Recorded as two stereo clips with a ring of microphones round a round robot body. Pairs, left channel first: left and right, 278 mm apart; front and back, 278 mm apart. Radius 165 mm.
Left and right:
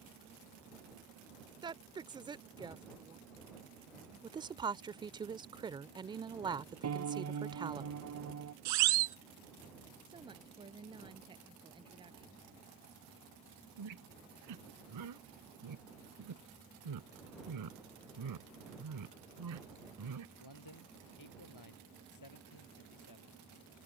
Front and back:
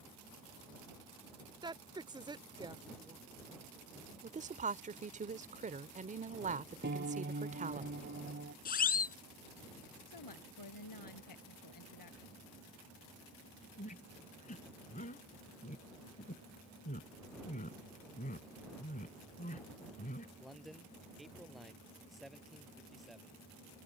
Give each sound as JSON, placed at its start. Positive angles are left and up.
{"t": 1.6, "sound": "a woman speaking", "azimuth_deg": -135}
{"t": 4.2, "sound": "a woman speaking", "azimuth_deg": -150}
{"t": 6.8, "sound": "a piano", "azimuth_deg": -120}
{"t": 8.7, "sound": "a siren", "azimuth_deg": -65}
{"t": 10.1, "sound": "a woman speaking", "azimuth_deg": -15}
{"t": 13.8, "sound": "a squeak", "azimuth_deg": -65}
{"t": 20.4, "sound": "a man speaking", "azimuth_deg": 90}